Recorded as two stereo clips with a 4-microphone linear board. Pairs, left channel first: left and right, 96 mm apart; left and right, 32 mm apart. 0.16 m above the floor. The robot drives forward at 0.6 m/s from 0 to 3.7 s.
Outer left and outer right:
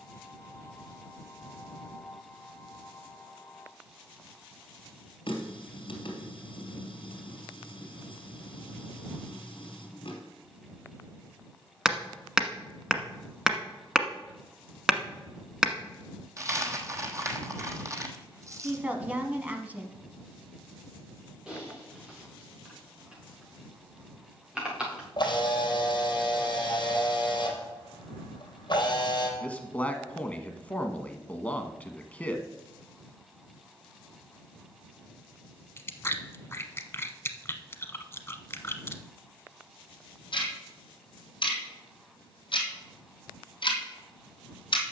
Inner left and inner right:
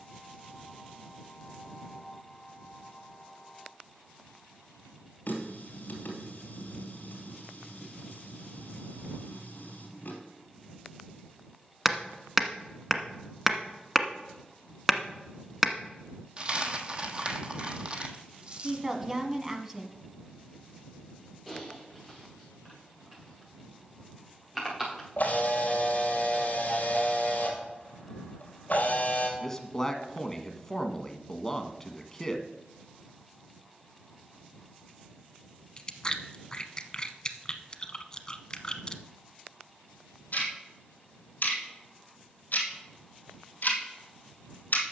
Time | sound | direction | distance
5.3 | a running tap | 65° left (ahead or behind) | 3 m
11.8 | hammering | 10° right (ahead or behind) | 1.1 m
16.4 | a dropped coin | 35° right (ahead or behind) | 1.1 m
18.6 | a woman speaking | 15° right (ahead or behind) | 1.1 m
21.5 | typing on a keyboard | 10° right (ahead or behind) | 4 m
25.2 | a camera shutter | 50° left (ahead or behind) | 2.5 m
29.4 | a man speaking | 15° left (ahead or behind) | 1.0 m
35.8 | chewing | 25° left (ahead or behind) | 0.7 m
40.3 | ticking | 60° left (ahead or behind) | 2 m